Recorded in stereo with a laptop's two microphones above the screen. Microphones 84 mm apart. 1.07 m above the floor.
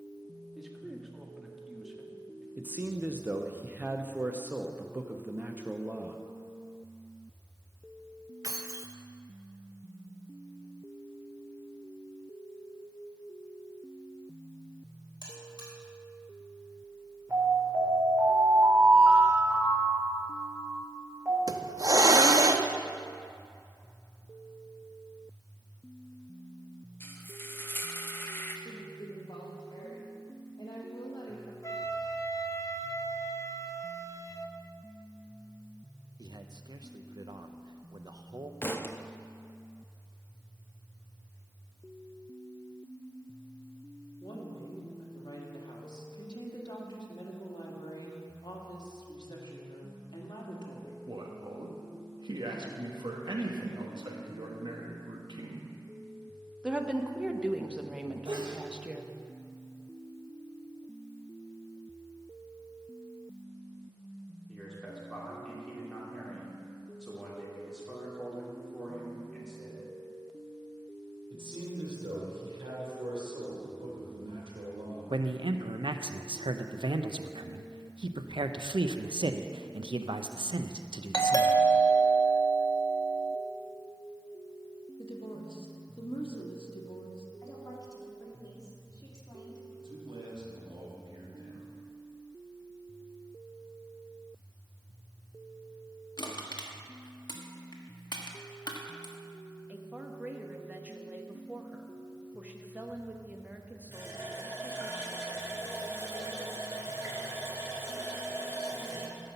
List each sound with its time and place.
0.6 s a man speaking: 5° right (ahead or behind), 1.7 m
2.6 s a man speaking: 20° right (ahead or behind), 0.5 m
8.4 s keys jangling: 45° right (ahead or behind), 0.8 m
15.2 s a buzzer: 55° left (ahead or behind), 3.5 m
17.3 s an alarm: 35° right (ahead or behind), 3.5 m
21.5 s a hiss: 45° right (ahead or behind), 0.6 m
27.0 s frying: 25° left (ahead or behind), 0.7 m
28.6 s a woman speaking: 55° left (ahead or behind), 1.2 m
31.6 s a flute: 40° left (ahead or behind), 0.5 m
36.2 s a man speaking: 55° right (ahead or behind), 0.7 m
38.6 s a thud: 25° left (ahead or behind), 0.6 m
44.2 s a woman speaking: 60° left (ahead or behind), 2 m
51.1 s a man speaking: 60° right (ahead or behind), 1.6 m
56.6 s a woman speaking: 10° right (ahead or behind), 1.0 m
58.2 s a sneeze: 65° right (ahead or behind), 1.6 m
64.5 s a man speaking: 10° left (ahead or behind), 3 m
71.3 s a man speaking: 90° right, 3 m
75.1 s a man speaking: 70° right (ahead or behind), 0.5 m
81.1 s a doorbell: 50° left (ahead or behind), 1.1 m
85.0 s a woman speaking: 80° left, 1.2 m
87.4 s a woman speaking: 45° left (ahead or behind), 3 m
89.7 s a man speaking: 70° right (ahead or behind), 2.5 m
96.2 s crushing: 60° left (ahead or behind), 1.3 m
99.7 s a woman speaking: 20° right (ahead or behind), 1.3 m
103.9 s a running tap: 25° right (ahead or behind), 3 m